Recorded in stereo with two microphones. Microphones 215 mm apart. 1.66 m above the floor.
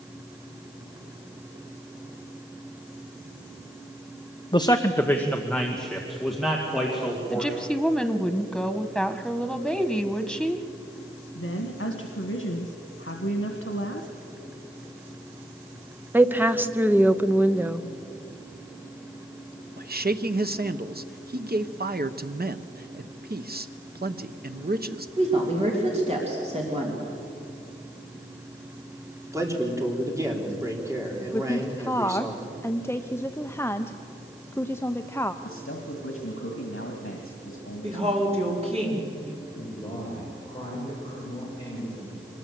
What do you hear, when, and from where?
4.5 s a man speaking: 20° left (ahead or behind), 0.6 m; by 7.6 s 5° right (ahead or behind), 3.5 m
7.3 s a woman speaking: centre (ahead or behind), 0.9 m
11.3 s a woman speaking: 75° left (ahead or behind), 1.4 m
16.1 s a woman speaking: 10° right (ahead or behind), 0.8 m
19.8 s a man speaking: 45° right (ahead or behind), 0.9 m
25.2 s a woman speaking: 30° right (ahead or behind), 2.5 m
29.3 s a man speaking: 15° right (ahead or behind), 3.5 m
31.3 s a woman speaking: 10° left (ahead or behind), 0.6 m
35.4 s a man speaking: 80° left, 2 m
37.8 s a woman speaking: 30° right (ahead or behind), 4.5 m
39.5 s a man speaking: 20° left (ahead or behind), 6.5 m